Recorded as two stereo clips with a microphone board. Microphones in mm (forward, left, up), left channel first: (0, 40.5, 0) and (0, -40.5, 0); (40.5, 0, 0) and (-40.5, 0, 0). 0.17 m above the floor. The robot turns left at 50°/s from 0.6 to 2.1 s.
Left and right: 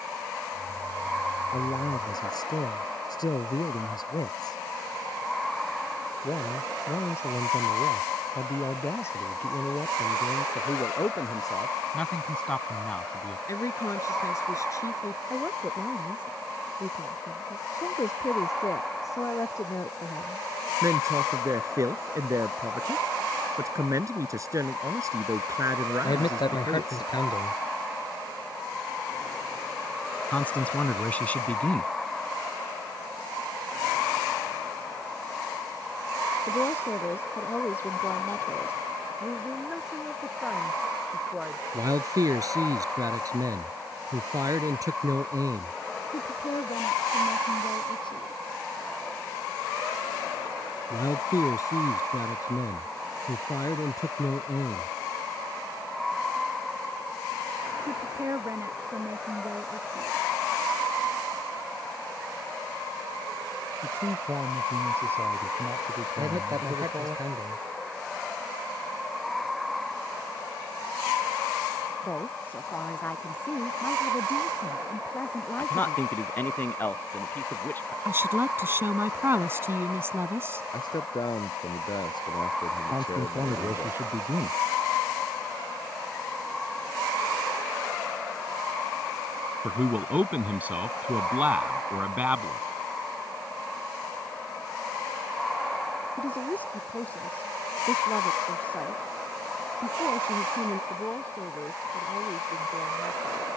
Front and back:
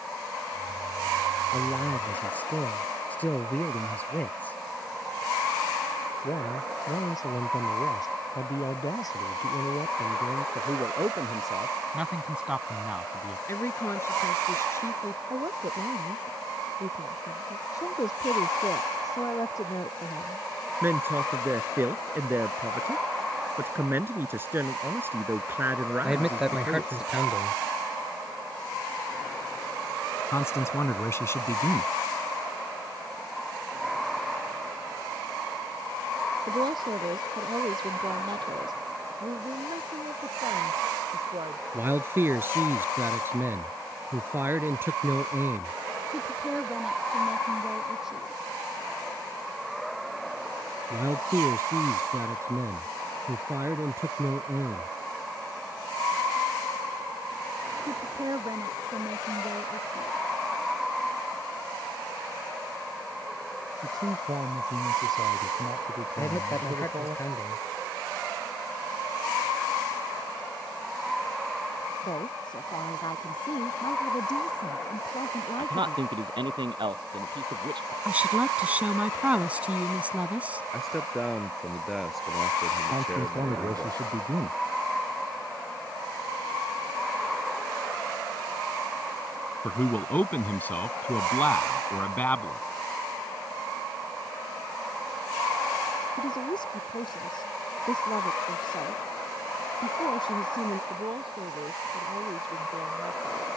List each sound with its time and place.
1.5 s a man speaking: 95° left; by 4.6 s 70° left
6.2 s a man speaking: 35° left
10.6 s a man speaking: 135° left
11.9 s a man speaking: 135° left
13.5 s a woman speaking: 50° left
15.3 s a woman speaking: 165° right
17.7 s a woman speaking: 45° left
20.8 s a man speaking: 125° right
26.0 s a man speaking: 100° left
30.3 s a man speaking: 30° left
36.5 s a woman speaking: 155° left
39.2 s a woman speaking: 170° right
41.7 s a man speaking: 125° right
46.1 s a woman speaking: 95° left
50.9 s a man speaking: 130° left
57.8 s a woman speaking: 140° right
63.8 s a man speaking: 150° right
66.2 s a man speaking: 50° right
72.0 s a woman speaking: 25° left
75.6 s a man speaking: 160° left
78.0 s a woman speaking: 120° right
80.7 s a man speaking: 90° left
82.9 s a man speaking: 145° right
89.6 s a man speaking: 45° right
96.2 s a woman speaking: 20° left
100.9 s a woman speaking: 160° left